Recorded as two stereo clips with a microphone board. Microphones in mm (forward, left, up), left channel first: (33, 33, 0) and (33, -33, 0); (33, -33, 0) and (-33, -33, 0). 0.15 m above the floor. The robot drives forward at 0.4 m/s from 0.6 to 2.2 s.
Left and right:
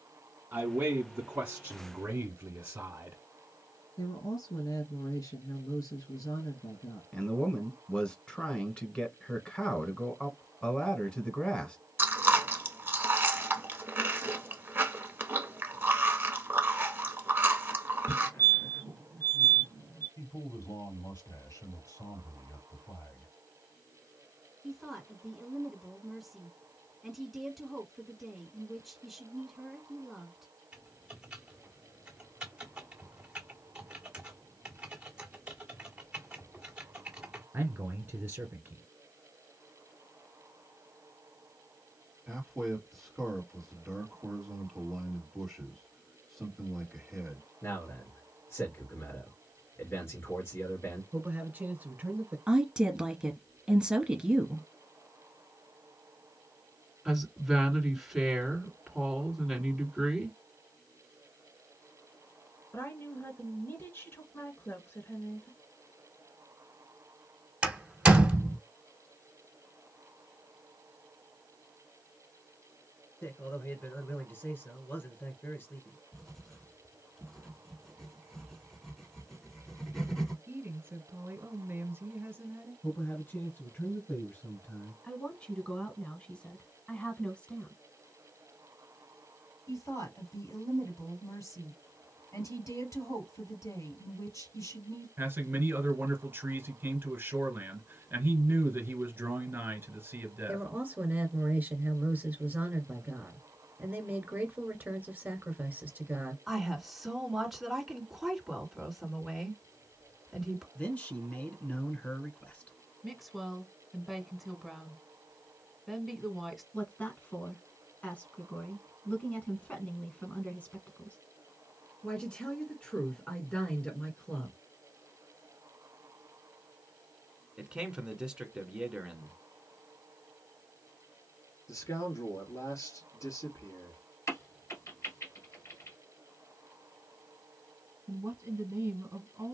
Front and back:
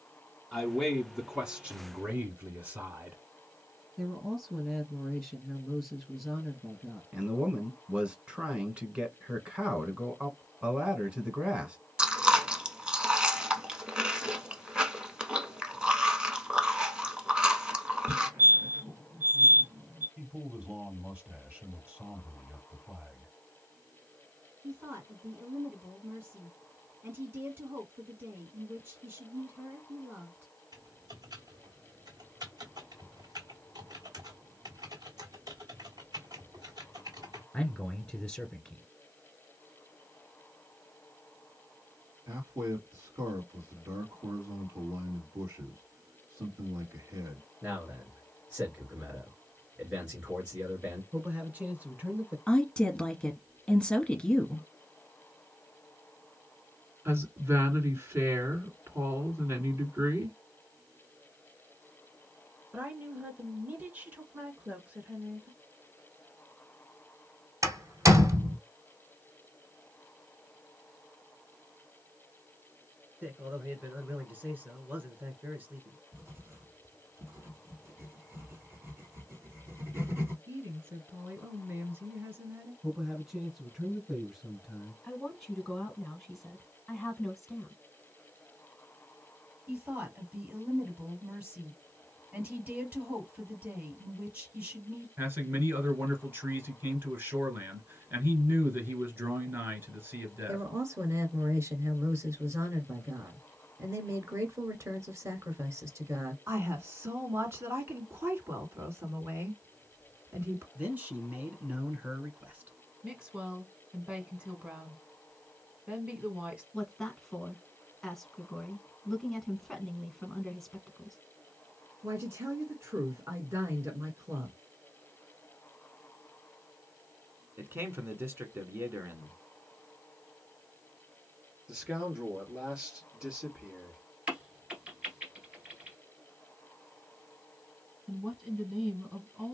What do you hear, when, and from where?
0.5 s a man speaking: 80° right, 1.1 m; by 3.2 s 135° right, 1.2 m
4.0 s a woman speaking: 90° left, 2.5 m
7.1 s a man speaking: 140° left, 1.2 m
12.0 s chewing: 115° right, 0.8 m
18.1 s a fire alarm: 135° left, 3 m
20.2 s a man speaking: 110° left, 3.5 m
24.6 s a woman speaking: straight behind, 1.7 m
30.7 s typing on a keyboard: 165° right, 1.6 m
37.5 s a man speaking: 70° right, 1.3 m
42.3 s a man speaking: 175° right, 1.7 m
47.6 s a man speaking: 115° left, 2.5 m
51.1 s a man speaking: 130° right, 1.4 m
52.5 s a woman speaking: 40° right, 1.1 m
57.0 s a woman speaking: 175° right, 1.9 m
62.7 s a woman speaking: 125° left, 1.9 m
67.6 s a door slam: 160° right, 2 m
73.2 s a man speaking: 130° left, 1.5 m
76.1 s writing: 175° left, 1.9 m
80.5 s a woman speaking: 130° right, 1.6 m
82.8 s a man speaking: 100° left, 1.1 m
85.0 s a woman speaking: 75° left, 1.1 m
89.7 s a woman speaking: 115° left, 3.5 m
95.2 s a man speaking: 135° right, 1.6 m
100.5 s a woman speaking: 145° right, 1.6 m
106.5 s a woman speaking: 175° right, 1.9 m
110.8 s a man speaking: 140° left, 1.4 m
113.0 s a woman speaking: straight behind, 1.2 m
116.7 s a woman speaking: 75° left, 1.3 m
122.0 s a woman speaking: 155° left, 1.5 m
127.6 s a man speaking: 160° right, 1.3 m
131.7 s a man speaking: 105° left, 3 m
134.3 s a crack: 110° left, 1.5 m
138.1 s a woman speaking: 110° right, 1.7 m